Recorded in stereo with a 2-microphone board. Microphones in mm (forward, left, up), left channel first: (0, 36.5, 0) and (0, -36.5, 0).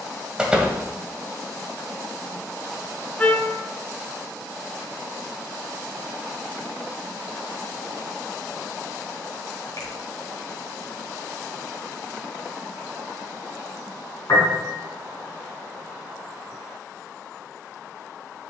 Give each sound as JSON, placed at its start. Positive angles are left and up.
{"t": 0.4, "sound": "a door slam", "side_deg": -15, "distance_m": 1.5}
{"t": 3.2, "sound": "a trumpet", "side_deg": 20, "distance_m": 1.3}
{"t": 9.8, "sound": "a finger snap", "side_deg": 55, "distance_m": 3.0}
{"t": 14.3, "sound": "a piano", "side_deg": 50, "distance_m": 3.5}